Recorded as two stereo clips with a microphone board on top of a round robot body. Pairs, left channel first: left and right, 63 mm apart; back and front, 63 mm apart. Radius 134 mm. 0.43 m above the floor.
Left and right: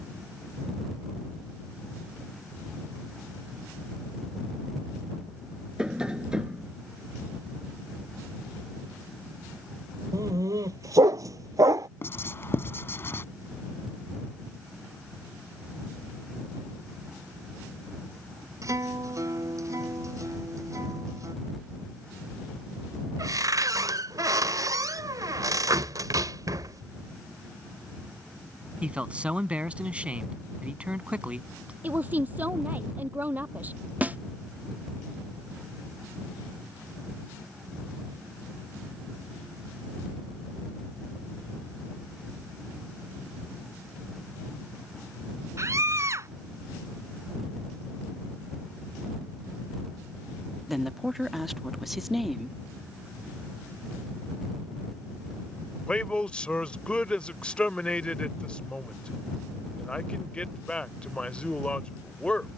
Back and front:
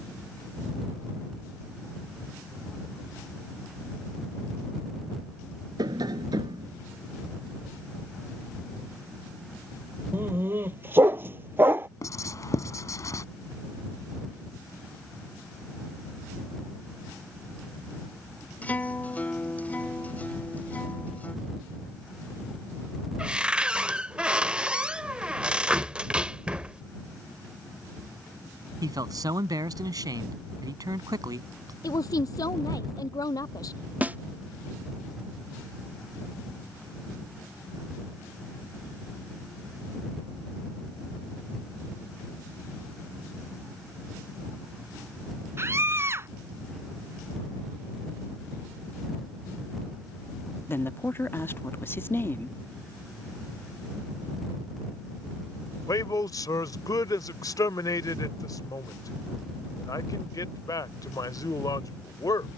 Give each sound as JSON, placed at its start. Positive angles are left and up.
{"t": 5.8, "sound": "tapping", "azimuth_deg": -15}
{"t": 10.1, "sound": "a dog barking", "azimuth_deg": -60}
{"t": 12.0, "sound": "writing", "azimuth_deg": 140}
{"t": 18.6, "sound": "a guitar", "azimuth_deg": -115}
{"t": 23.2, "sound": "a cupboard door", "azimuth_deg": -75}
{"t": 28.8, "sound": "a man speaking", "azimuth_deg": -20}
{"t": 31.8, "sound": "a woman speaking", "azimuth_deg": -155}
{"t": 34.0, "sound": "a snare drum", "azimuth_deg": -45}
{"t": 45.6, "sound": "a scream", "azimuth_deg": -50}
{"t": 50.7, "sound": "a woman speaking", "azimuth_deg": -175}
{"t": 55.9, "sound": "a man speaking", "azimuth_deg": 165}